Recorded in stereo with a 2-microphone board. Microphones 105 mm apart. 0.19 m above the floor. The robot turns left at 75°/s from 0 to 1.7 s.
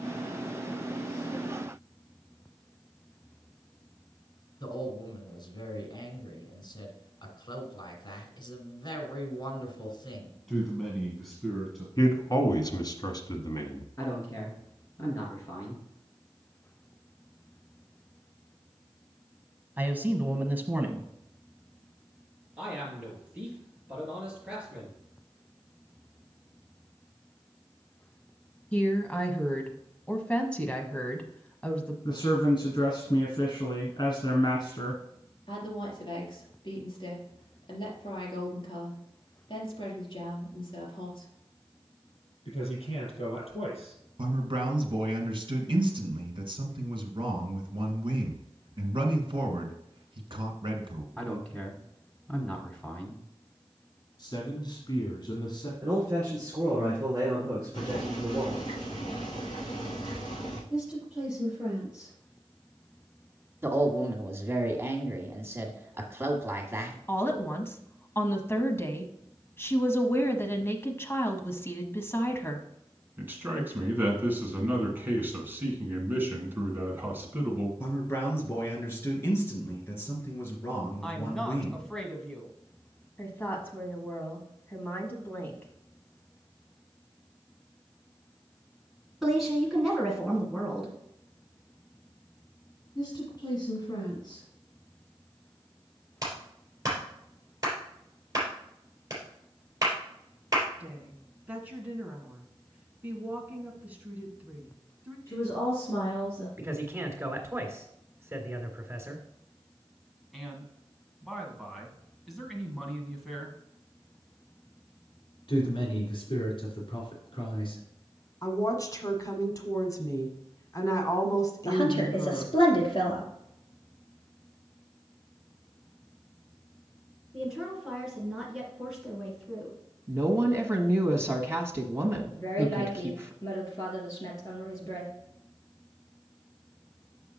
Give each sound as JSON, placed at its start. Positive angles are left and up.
{"t": 4.6, "sound": "a man speaking", "side_deg": 45, "distance_m": 2.0}
{"t": 10.5, "sound": "a man speaking", "side_deg": 0, "distance_m": 1.5}
{"t": 12.0, "sound": "a man speaking", "side_deg": 40, "distance_m": 1.4}
{"t": 14.0, "sound": "a man speaking", "side_deg": 30, "distance_m": 3.5}
{"t": 19.8, "sound": "a man speaking", "side_deg": -15, "distance_m": 1.1}
{"t": 22.6, "sound": "a man speaking", "side_deg": -10, "distance_m": 4.5}
{"t": 28.7, "sound": "a woman speaking", "side_deg": 10, "distance_m": 1.1}
{"t": 32.0, "sound": "a man speaking", "side_deg": 45, "distance_m": 1.9}
{"t": 35.5, "sound": "a woman speaking", "side_deg": 50, "distance_m": 3.5}
{"t": 42.5, "sound": "a man speaking", "side_deg": 70, "distance_m": 4.5}
{"t": 44.2, "sound": "a man speaking", "side_deg": -55, "distance_m": 1.6}
{"t": 51.2, "sound": "a man speaking", "side_deg": 5, "distance_m": 1.2}
{"t": 54.2, "sound": "a man speaking", "side_deg": 45, "distance_m": 1.4}
{"t": 55.8, "sound": "a man speaking", "side_deg": -30, "distance_m": 3.0}
{"t": 57.7, "sound": "boiling", "side_deg": 45, "distance_m": 4.0}
{"t": 60.7, "sound": "a woman speaking", "side_deg": -5, "distance_m": 4.0}
{"t": 63.6, "sound": "a man speaking", "side_deg": -25, "distance_m": 1.5}
{"t": 67.1, "sound": "a woman speaking", "side_deg": 25, "distance_m": 1.0}
{"t": 73.2, "sound": "a man speaking", "side_deg": -20, "distance_m": 2.0}
{"t": 77.8, "sound": "a man speaking", "side_deg": 25, "distance_m": 2.5}
{"t": 81.0, "sound": "a woman speaking", "side_deg": 5, "distance_m": 1.1}
{"t": 83.2, "sound": "a woman speaking", "side_deg": 20, "distance_m": 1.6}
{"t": 89.2, "sound": "a woman speaking", "side_deg": 0, "distance_m": 2.5}
{"t": 93.0, "sound": "a woman speaking", "side_deg": 40, "distance_m": 2.0}
{"t": 96.2, "sound": "a clap", "side_deg": -35, "distance_m": 3.5}
{"t": 100.8, "sound": "a woman speaking", "side_deg": -15, "distance_m": 2.5}
{"t": 105.3, "sound": "a woman speaking", "side_deg": 25, "distance_m": 3.0}
{"t": 106.6, "sound": "a man speaking", "side_deg": -25, "distance_m": 1.6}
{"t": 110.3, "sound": "a man speaking", "side_deg": 0, "distance_m": 1.8}
{"t": 115.5, "sound": "a man speaking", "side_deg": 50, "distance_m": 2.5}
{"t": 118.4, "sound": "a woman speaking", "side_deg": 35, "distance_m": 1.4}
{"t": 121.7, "sound": "a woman speaking", "side_deg": 50, "distance_m": 3.0}
{"t": 127.3, "sound": "a woman speaking", "side_deg": -5, "distance_m": 2.5}
{"t": 130.1, "sound": "a woman speaking", "side_deg": -25, "distance_m": 1.1}
{"t": 132.3, "sound": "a woman speaking", "side_deg": 30, "distance_m": 3.5}